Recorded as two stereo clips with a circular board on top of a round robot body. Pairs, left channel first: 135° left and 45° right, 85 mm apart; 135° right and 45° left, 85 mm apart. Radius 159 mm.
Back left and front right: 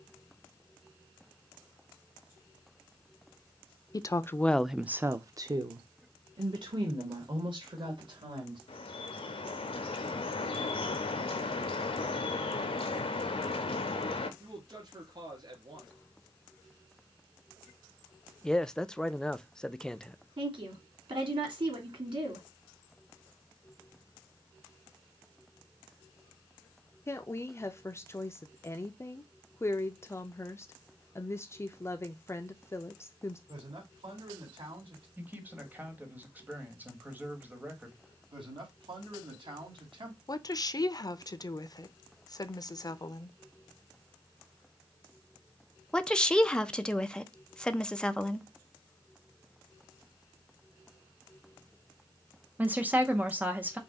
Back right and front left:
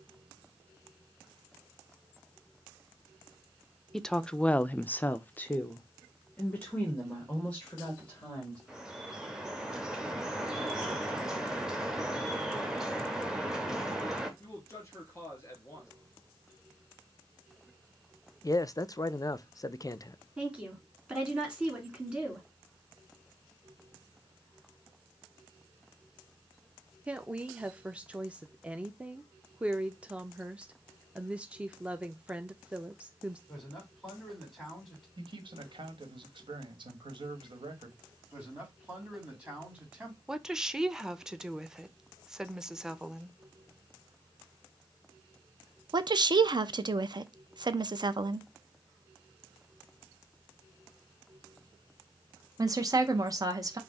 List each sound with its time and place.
3.9 s a woman speaking: 140° left, 0.6 m; by 8.6 s 60° right, 2 m
8.7 s dripping: 130° left, 0.7 m
14.4 s a man speaking: 80° right, 2.5 m
18.4 s a man speaking: 145° right, 0.6 m
20.4 s a woman speaking: 35° right, 2.5 m
27.1 s a woman speaking: 110° left, 0.6 m
33.5 s a man speaking: 45° right, 3.5 m
35.2 s a man speaking: 25° left, 1.5 m
38.3 s a man speaking: 35° right, 2.5 m
40.3 s a woman speaking: 125° left, 0.8 m
45.9 s a woman speaking: 55° left, 0.7 m
52.6 s a woman speaking: 20° left, 1.0 m